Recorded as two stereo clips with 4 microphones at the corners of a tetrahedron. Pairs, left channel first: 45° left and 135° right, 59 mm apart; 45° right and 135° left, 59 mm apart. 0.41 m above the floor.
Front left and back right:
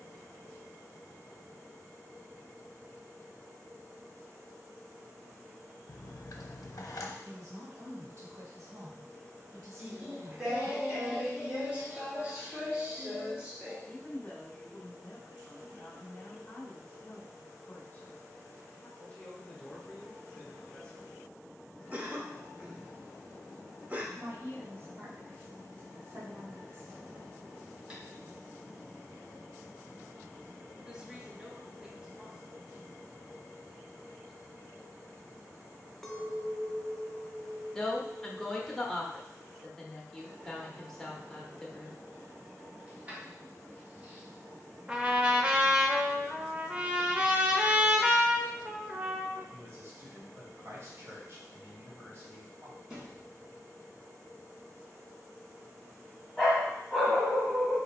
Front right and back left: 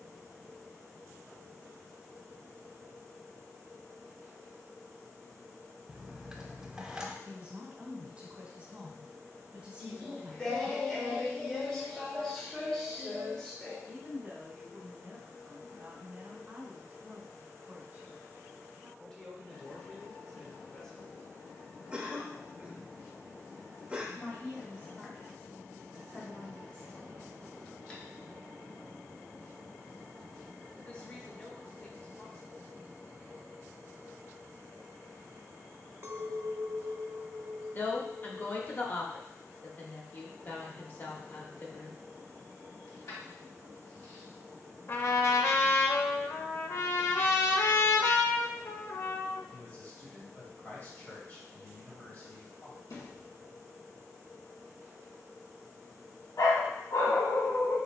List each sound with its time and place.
5.9 s a dropped coin: 60° left, 0.7 m
7.2 s a woman speaking: 155° right, 2 m
9.8 s singing: 105° right, 1.3 m
13.9 s a woman speaking: 95° left, 1.2 m
19.0 s a man speaking: 10° left, 1.0 m
21.9 s a cough: 170° right, 0.9 m
24.2 s a woman speaking: 105° right, 2 m
27.9 s tapping: 85° right, 1.3 m
30.8 s a woman speaking: 75° right, 1.0 m
36.0 s a clink: 130° left, 0.6 m
37.7 s a woman speaking: 35° right, 0.9 m
42.9 s keys jangling: 70° right, 2.5 m
44.9 s a trumpet: 70° right, 0.6 m
49.5 s a man speaking: 95° right, 1.8 m
52.9 s a thud: 55° right, 2 m
56.4 s a dog barking: 50° right, 1.1 m